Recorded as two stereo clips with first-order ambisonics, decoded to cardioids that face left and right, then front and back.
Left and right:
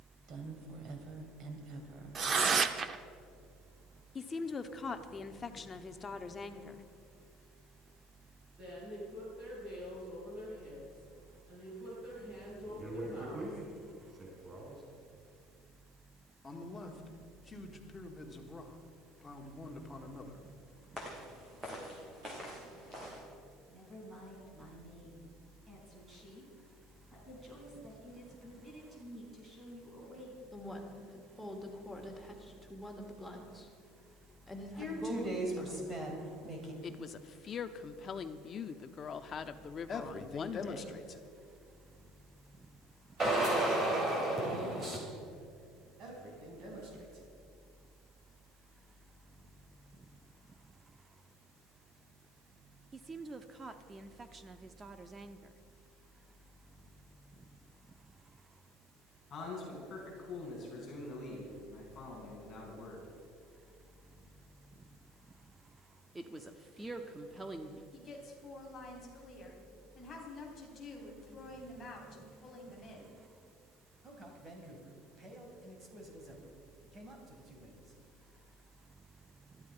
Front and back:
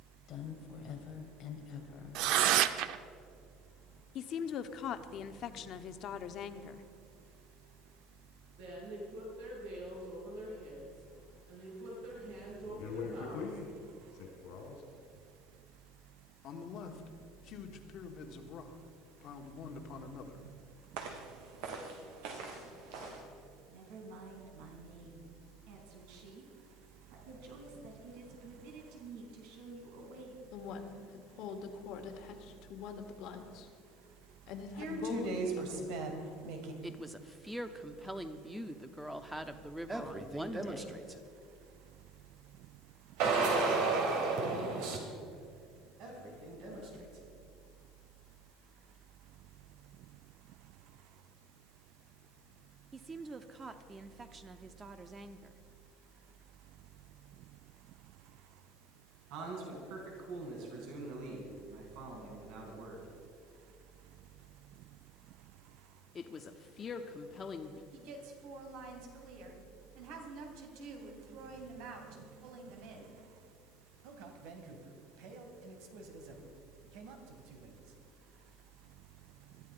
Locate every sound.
0.3 s a woman speaking: 50° right, 2.5 m
2.1 s tearing paper: 155° right, 0.7 m
4.2 s a woman speaking: 25° left, 0.8 m
8.6 s a woman speaking: 160° right, 7.5 m
12.7 s a man speaking: 20° right, 5.5 m
16.4 s a man speaking: 15° left, 1.6 m
21.0 s footsteps: 175° right, 2.5 m; by 23.2 s 165° right, 5 m
23.7 s a woman speaking: 170° right, 4 m
30.5 s a woman speaking: 5° left, 1.9 m
34.8 s a woman speaking: 165° right, 3 m
36.8 s a woman speaking: 95° left, 0.6 m
39.9 s a man speaking: 115° left, 1.1 m
43.2 s a drill: 160° right, 3 m
46.0 s a man speaking: 140° right, 5.5 m
52.9 s a woman speaking: 140° right, 0.7 m
59.3 s a man speaking: 155° left, 4 m
66.2 s a woman speaking: 20° right, 0.7 m
67.9 s a woman speaking: 165° left, 3.5 m
74.0 s a man speaking: 160° right, 2.5 m